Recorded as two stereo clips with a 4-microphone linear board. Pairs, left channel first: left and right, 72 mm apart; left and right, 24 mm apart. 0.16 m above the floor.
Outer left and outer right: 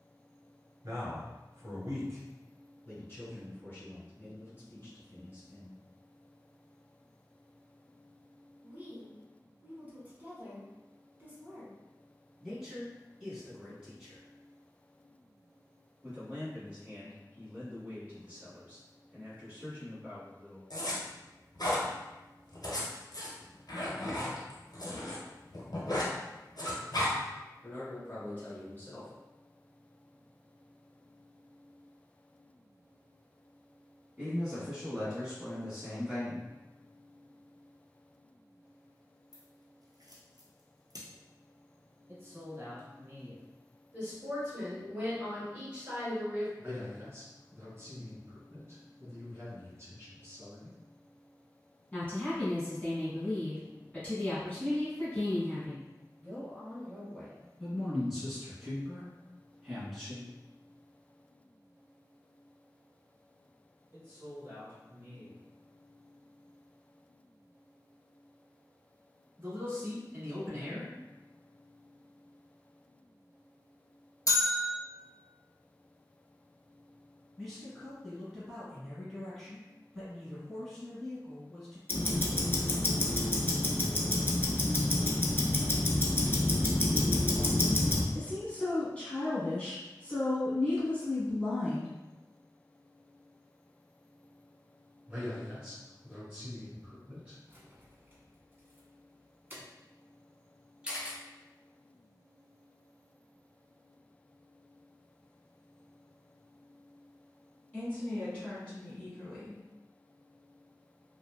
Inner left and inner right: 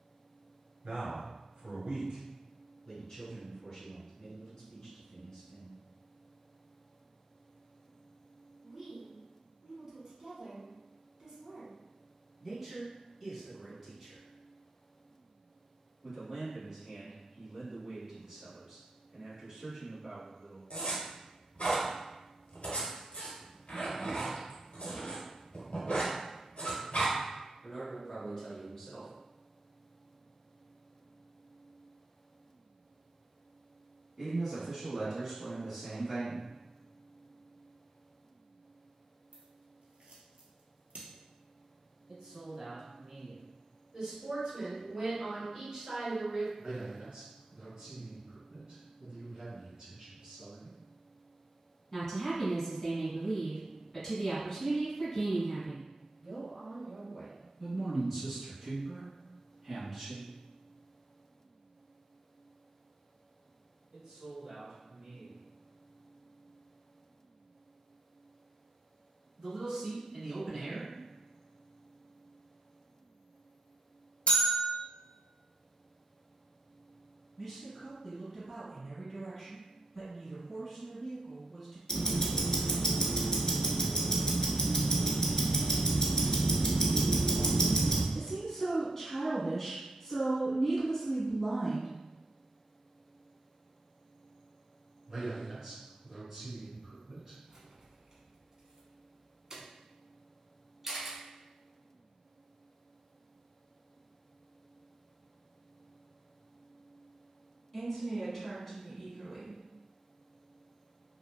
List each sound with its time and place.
0.8 s a man speaking: 50° right (ahead or behind), 1.8 m
2.9 s a man speaking: 30° left (ahead or behind), 1.7 m
8.6 s a woman speaking: 25° right (ahead or behind), 1.1 m
12.4 s a man speaking: 5° right (ahead or behind), 1.7 m
16.0 s a man speaking: 15° right (ahead or behind), 1.5 m
20.7 s a zipper: 70° left (ahead or behind), 1.1 m
27.6 s a man speaking: 25° left (ahead or behind), 1.4 m
34.2 s a man speaking: 10° right (ahead or behind), 1.4 m
39.3 s scissors: 65° right (ahead or behind), 0.9 m
42.1 s a man speaking: 40° right (ahead or behind), 1.4 m
43.9 s a woman speaking: 25° right (ahead or behind), 1.8 m
46.6 s a man speaking: 40° right (ahead or behind), 1.5 m
51.9 s a woman speaking: 20° left (ahead or behind), 1.4 m
56.2 s a man speaking: centre (ahead or behind), 1.0 m
57.6 s a man speaking: 5° right (ahead or behind), 1.6 m
63.9 s a man speaking: 30° right (ahead or behind), 1.4 m
69.4 s a man speaking: 35° right (ahead or behind), 1.6 m
74.3 s a bell: 60° left (ahead or behind), 0.7 m
77.4 s a man speaking: 5° right (ahead or behind), 1.6 m
81.9 s ticking: 30° left (ahead or behind), 0.6 m
88.2 s a woman speaking: 20° left (ahead or behind), 1.0 m
95.1 s a man speaking: 20° right (ahead or behind), 1.8 m
97.5 s keys jangling: 30° right (ahead or behind), 0.7 m
100.8 s a camera shutter: 15° right (ahead or behind), 0.7 m
107.7 s a woman speaking: 20° left (ahead or behind), 1.4 m